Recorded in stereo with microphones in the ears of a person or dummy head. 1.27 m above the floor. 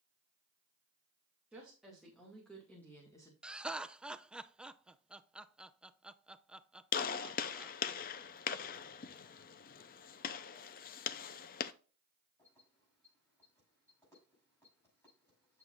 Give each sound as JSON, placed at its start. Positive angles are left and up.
{"t": 1.5, "sound": "a woman speaking", "side_deg": 0, "distance_m": 2.5}
{"t": 3.4, "sound": "laughter", "side_deg": -10, "distance_m": 0.5}
{"t": 6.9, "sound": "a gunshot", "side_deg": 45, "distance_m": 0.5}
{"t": 12.4, "sound": "keys jangling", "side_deg": 15, "distance_m": 6.0}